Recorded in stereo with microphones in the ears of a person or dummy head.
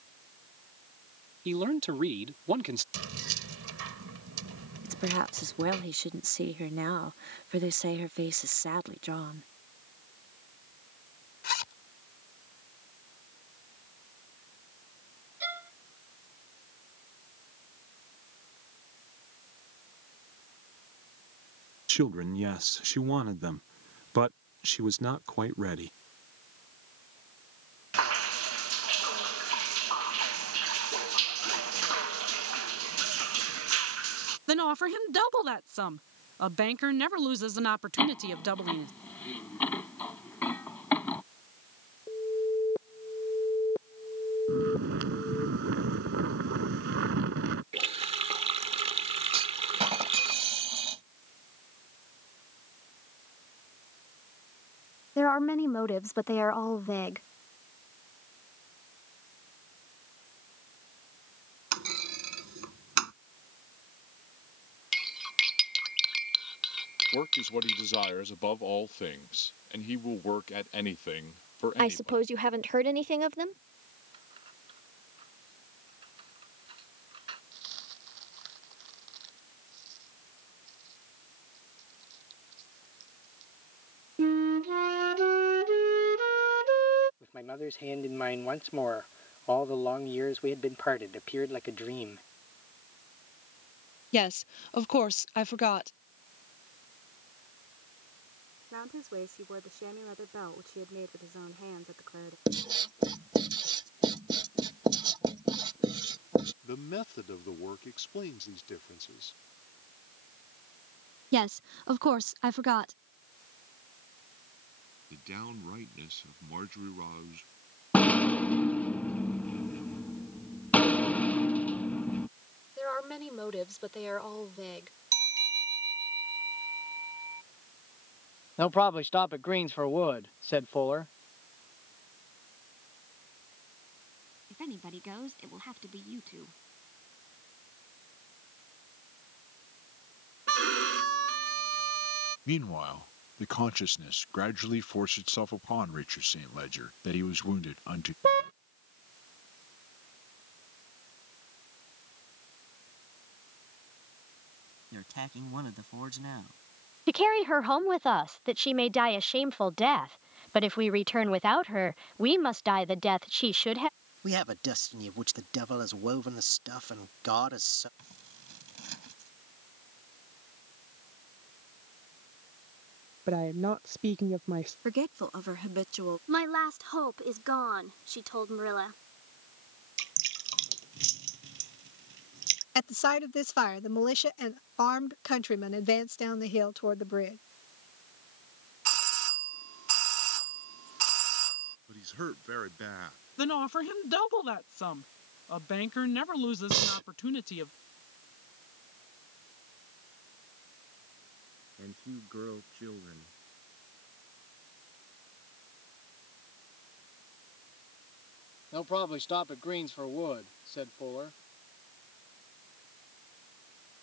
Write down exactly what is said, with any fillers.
He learned to read, one can... It's perhaps as well he shouldn't see her now, for they say her face is sadly drawn. Children, yes, she wanted them, but she was not quite ready. Then offer him double that sum. A banker never loses an opportunity of doubling. There are many motives, but they are all vague. Work is what he desires above all things, and he will work at anything for anybody. I suppose you haven't heard anything of them? With my mother's hand in mine once more, all the long years we had been parted appeared like a dream. Yes, of course, I forgot. Round his waist he wore the chamois leather belt which he had made with his own hands at the Clarendon. The method of the work explains these differences. Yes, of course, I forgot. The downrightness of Marjorie Rose. There are many motives, but they are all vague. They'll probably stop at Green's for wood, said Fuller. If anybody goes, it will have to be you two. Meanwhile, the consciousness gradually forced itself upon Richard Saint Leger that he was wounded unto... They're attacking one of the fords now. To carry her home with us, that she may die a shameful death. But if we return without her, we must die the death she should have. We have a destiny of which the devil has woven the stuff, and God has so... But I am not speaking of my... Forgetful of her habitual... My last hope is gone, she told Marilla. At the sight of this fire, the militia and armed countrymen advanced down the hill toward the bridge. But he's hurt very bad. Then offer him double that sum. A banker never loses an opportunity of... And two girl children. They'll probably stop at Green's for wood, said Fuller.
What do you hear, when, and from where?
1.4 s a man speaking: 35° right (ahead or behind)
2.9 s keys jangling: 80° right
4.8 s a woman speaking: 45° right (ahead or behind)
11.4 s a zipper: 60° left (ahead or behind)
15.4 s a violin: 10° right (ahead or behind)
21.9 s a man speaking: 65° right (ahead or behind)
27.9 s dripping: 55° right (ahead or behind)
34.5 s a woman speaking: 75° right (ahead or behind)
38.0 s a door slam: 15° left (ahead or behind)
42.1 s an alarm: 20° left (ahead or behind)
44.5 s snoring: 55° right (ahead or behind)
47.7 s a running tap: 25° right (ahead or behind)
49.3 s a clunk: 30° right (ahead or behind)
55.2 s a woman speaking: 10° left (ahead or behind)
61.7 s a clunk: 70° right (ahead or behind)
64.9 s cutlery clinking: centre (ahead or behind)
67.1 s a man speaking: 50° left (ahead or behind)
71.8 s a woman speaking: 30° right (ahead or behind)
74.1 s keys jangling: 25° right (ahead or behind)
77.5 s a dropped coin: 65° right (ahead or behind)
84.2 s a flute: 45° right (ahead or behind)
87.2 s a man speaking: 15° left (ahead or behind)
94.1 s a woman speaking: 50° left (ahead or behind)
98.7 s a woman speaking: 65° right (ahead or behind)
102.5 s writing: 20° right (ahead or behind)
106.6 s a man speaking: 65° left (ahead or behind)
111.3 s a woman speaking: 70° right (ahead or behind)
115.1 s a man speaking: 50° right (ahead or behind)
117.9 s a rattle: 5° left (ahead or behind)
122.8 s a woman speaking: 5° left (ahead or behind)
125.1 s a bell: 15° right (ahead or behind)
128.6 s a man speaking: 15° left (ahead or behind)
134.5 s a woman speaking: 5° right (ahead or behind)
140.5 s a violin: 55° right (ahead or behind)
142.5 s a man speaking: 80° left
148.2 s a car horn: 40° right (ahead or behind)
154.9 s a man speaking: 70° right (ahead or behind)
157.1 s a woman speaking: 5° right (ahead or behind)
164.2 s a man speaking: 85° right
168.0 s scissors: 80° right
173.3 s a woman speaking: 35° right (ahead or behind)
174.8 s a woman speaking: 80° right
176.3 s a woman speaking: 70° right (ahead or behind)
180.0 s dripping: 65° right (ahead or behind)
182.8 s a woman speaking: 85° left
188.8 s a doorbell: 85° right
191.9 s a man speaking: 75° right (ahead or behind)
193.4 s a woman speaking: 80° left
196.7 s breathing: 75° right (ahead or behind)
201.8 s a man speaking: 55° right (ahead or behind)
208.7 s a man speaking: 35° left (ahead or behind)